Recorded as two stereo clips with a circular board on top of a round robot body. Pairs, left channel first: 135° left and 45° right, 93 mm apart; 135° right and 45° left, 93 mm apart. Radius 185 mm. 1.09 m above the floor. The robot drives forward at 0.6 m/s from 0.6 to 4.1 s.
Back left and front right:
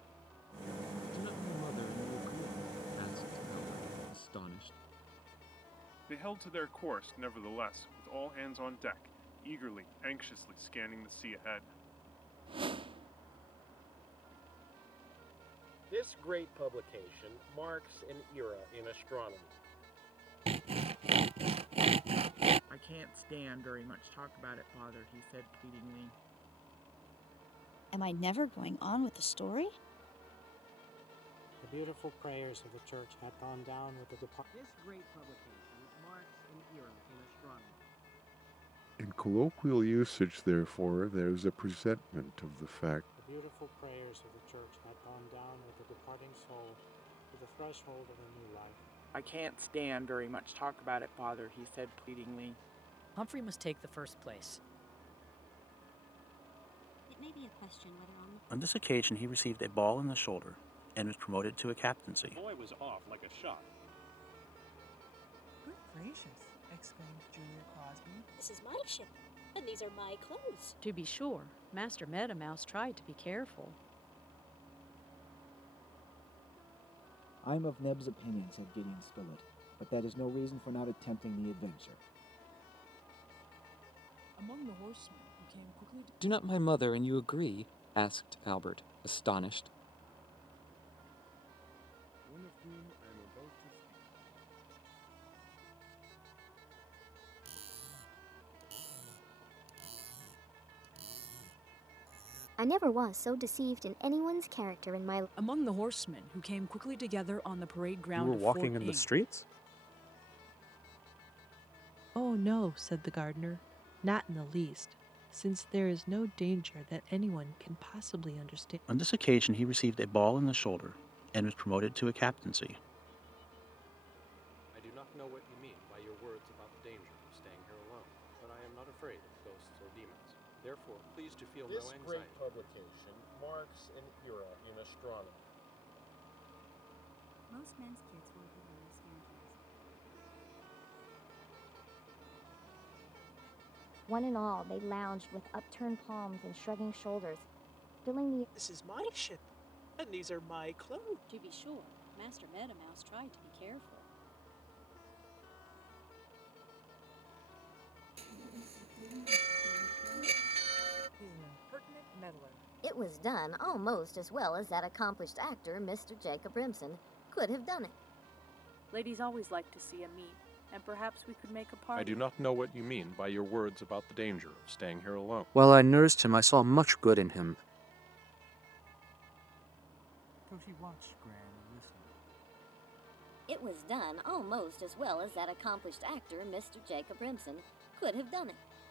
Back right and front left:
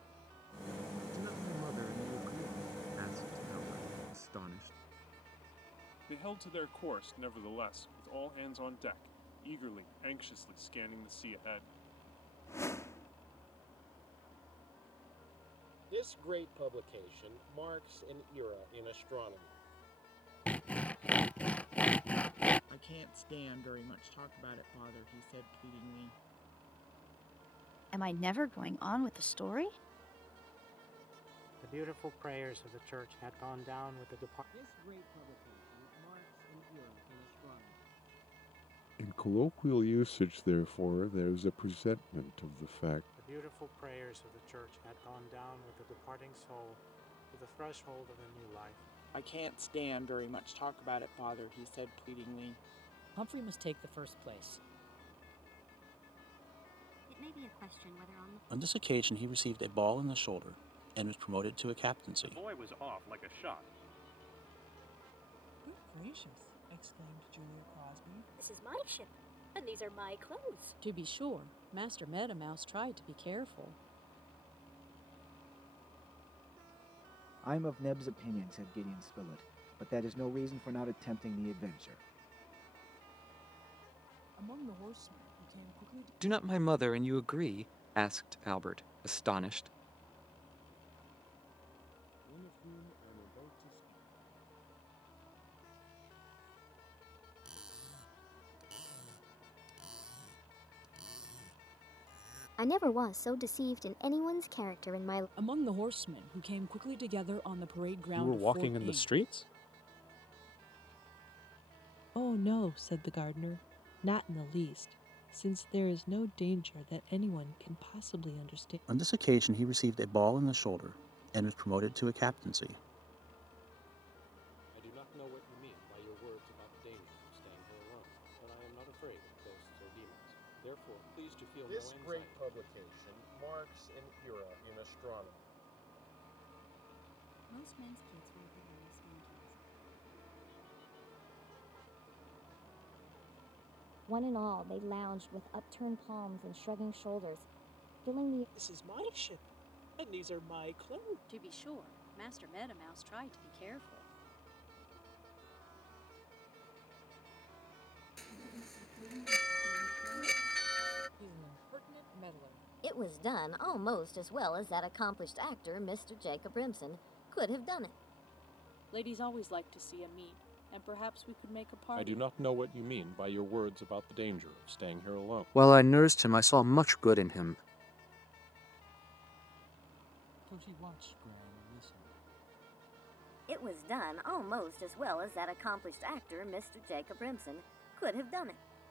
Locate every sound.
1.1 s a man speaking: 100° left; by 4.8 s 105° left
6.1 s a man speaking: 150° right
12.5 s a whoosh: 75° right
15.9 s a man speaking: 30° left
20.5 s sawing: 60° right
22.7 s a woman speaking: 120° right
27.9 s a woman speaking: 145° left
31.6 s a man speaking: 120° left
34.5 s a man speaking: 50° left
39.0 s a man speaking: 135° right
43.2 s a man speaking: 135° left
49.1 s a woman speaking: 120° right
53.2 s a man speaking: 45° left
57.1 s a woman speaking: 120° left
58.5 s a man speaking: 65° left
62.2 s a man speaking: 30° right
65.6 s a woman speaking: 20° left
68.4 s a woman speaking: 120° left
70.8 s a woman speaking: 60° left
77.4 s a man speaking: 125° left
84.4 s a woman speaking: 5° right
86.2 s a man speaking: 125° left
92.2 s a man speaking: 115° right
97.5 s cutlery clinking: 40° right
102.6 s a woman speaking: 95° right
105.4 s a woman speaking: 45° left
108.2 s a man speaking: 165° right
112.2 s a woman speaking: 130° right
118.9 s a man speaking: 60° left
124.7 s a man speaking: 135° right
131.7 s a man speaking: 95° left
137.5 s a woman speaking: 115° right
144.1 s a woman speaking: 55° left
148.6 s a woman speaking: 45° left
151.3 s a woman speaking: 50° right
158.2 s a chime: 50° right
161.2 s a woman speaking: 20° left
162.8 s a woman speaking: 175° right
168.9 s a woman speaking: 115° right
172.0 s a man speaking: 50° left
175.6 s a man speaking: 90° right
180.5 s a man speaking: 20° left
183.5 s a woman speaking: 25° right